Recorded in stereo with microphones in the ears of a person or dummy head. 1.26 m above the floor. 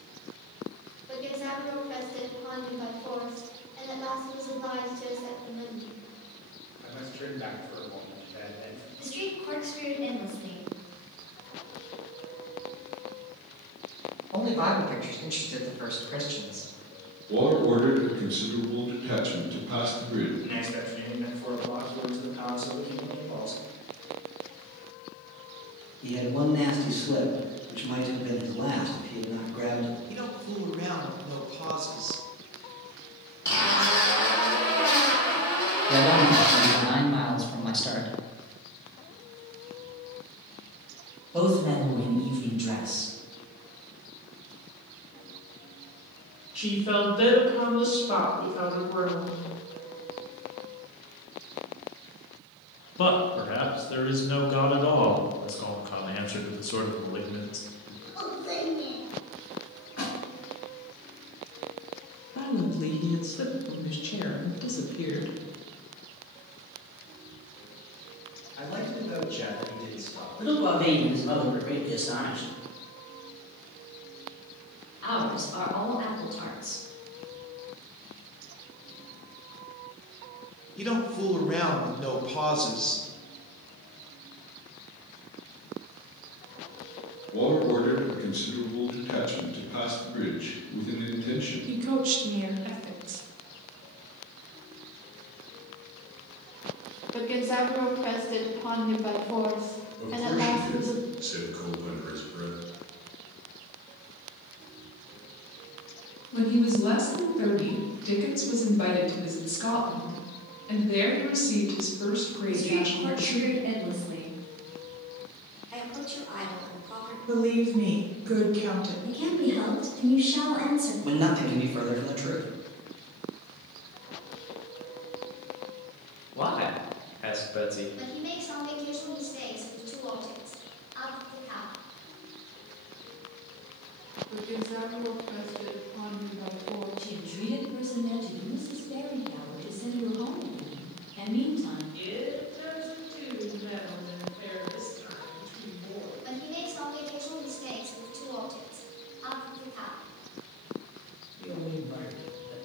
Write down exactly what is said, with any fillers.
But the examiner requested bonding by force, and at last was obliged to accept the money. I must turn back for a moment, Bad. The street corkscrewed endlessly. Only Bible pictures interested the first Christians. Waller ordered a considerable detachment to pass the bridge. The next afternoon, at four o'clock, towards the palace of the King of Naples. He had one nasty slip, which might have been his last if he had not grabbed it. You don't fool around with no pauses. The nine miles from my start. Both men were in evening dress. She fell dead upon the spot without a groan. But perhaps there is no God at all, Raskolnikov answered with a sort of malignant. Violently, he had slipped from his chair and disappeared. I'd like to know, Jeff, that he didn't stop. Little Boivin and his mother were greatly astonished. Ours are all apple tarts. You don't fool around with no pauses. Waller ordered a considerable detachment to pass the bridge with an intention. He coached me in ethics. But Gonzago pressed it upon him by force, of and at last was a... said Cope under his breath. When he was less than thirty, Dickens was invited to visit Scotland, and there he received his first great national corkscrewed endlessly. I put your idol in proper. Believe me, good Countess. It can't be helped, and you shall answer. When nothing can be further from the truth. Why? Asked Betsy. But he makes some occasional mistakes with two objects. Out of the cap. But Gonzago pressed it upon him by force. She entreated Percinet to use his fairy power to send her home again. And meantime, if there's two medals in fair this time between more. But he makes some occasional mistakes with two objects. Out of the cap. The only right.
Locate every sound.
1.1 s a woman speaking: centre (ahead or behind), 1.1 m
6.8 s a man speaking: 85° left, 1.6 m
9.0 s a woman speaking: 80° left, 1.8 m
14.3 s a man speaking: 50° left (ahead or behind), 1.1 m
17.3 s a man speaking: 65° right (ahead or behind), 0.7 m
20.4 s a man speaking: 70° left (ahead or behind), 1.4 m
26.0 s a man speaking: 65° left (ahead or behind), 1.5 m
30.1 s a man speaking: 65° right (ahead or behind), 0.7 m
33.5 s a zipper: 20° left (ahead or behind), 1.1 m
35.9 s a man speaking: centre (ahead or behind), 0.6 m
41.3 s a man speaking: centre (ahead or behind), 1.0 m
46.5 s a woman speaking: 35° left (ahead or behind), 1.0 m
53.0 s a man speaking: 65° left (ahead or behind), 0.6 m
58.0 s a woman speaking: 35° left (ahead or behind), 1.9 m
60.0 s a splash: 55° left (ahead or behind), 1.4 m
62.4 s a woman speaking: 65° left (ahead or behind), 0.5 m
68.6 s a man speaking: 45° left (ahead or behind), 1.8 m
70.4 s a man speaking: 40° left (ahead or behind), 1.7 m
75.0 s a woman speaking: 80° left, 1.5 m
80.8 s a man speaking: 5° left (ahead or behind), 0.5 m
87.3 s a man speaking: 80° left, 1.2 m
91.7 s a woman speaking: 40° right (ahead or behind), 0.5 m
97.1 s a woman speaking: 15° left (ahead or behind), 0.7 m
100.0 s a man speaking: 60° right (ahead or behind), 1.0 m
106.3 s a woman speaking: 80° left, 1.3 m
112.5 s a woman speaking: 50° right (ahead or behind), 0.6 m
115.7 s a woman speaking: 5° right (ahead or behind), 1.1 m
117.3 s a woman speaking: 55° right (ahead or behind), 1.0 m
119.0 s a woman speaking: 30° left (ahead or behind), 1.7 m
121.0 s a man speaking: 30° right (ahead or behind), 0.6 m
126.3 s a man speaking: 50° left (ahead or behind), 0.6 m
128.0 s a woman speaking: 55° left (ahead or behind), 1.0 m
134.3 s a woman speaking: 60° right (ahead or behind), 0.9 m
137.0 s a woman speaking: 40° left (ahead or behind), 0.7 m
141.9 s a woman speaking: 30° left (ahead or behind), 1.6 m
146.2 s a woman speaking: 75° right (ahead or behind), 1.1 m
151.4 s a man speaking: 75° left (ahead or behind), 1.4 m